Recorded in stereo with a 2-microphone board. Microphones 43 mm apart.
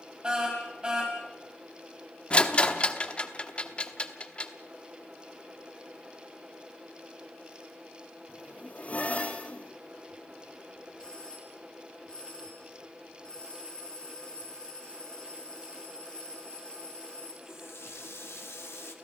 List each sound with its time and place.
0.2 s a car horn: 20° right (ahead or behind), 5 m
2.3 s a rattle: 25° left (ahead or behind), 1.1 m
8.3 s a zipper: 35° left (ahead or behind), 3 m
11.0 s a doorbell: 20° left (ahead or behind), 7 m
17.4 s a running tap: 70° left (ahead or behind), 1.6 m